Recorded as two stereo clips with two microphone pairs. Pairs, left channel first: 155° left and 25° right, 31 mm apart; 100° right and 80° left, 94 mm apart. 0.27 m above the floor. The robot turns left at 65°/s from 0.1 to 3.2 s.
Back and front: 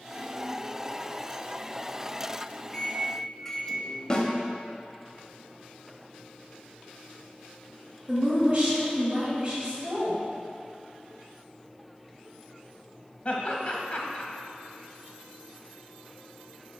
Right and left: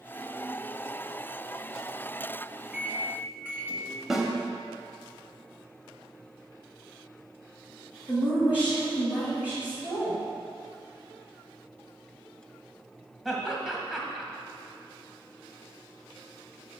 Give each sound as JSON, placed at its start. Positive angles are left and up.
{"t": 2.7, "sound": "a microwave", "azimuth_deg": 125, "distance_m": 0.7}
{"t": 4.1, "sound": "a snare drum", "azimuth_deg": 160, "distance_m": 0.7}
{"t": 8.1, "sound": "a woman speaking", "azimuth_deg": 15, "distance_m": 1.6}
{"t": 13.2, "sound": "laughter", "azimuth_deg": 165, "distance_m": 1.2}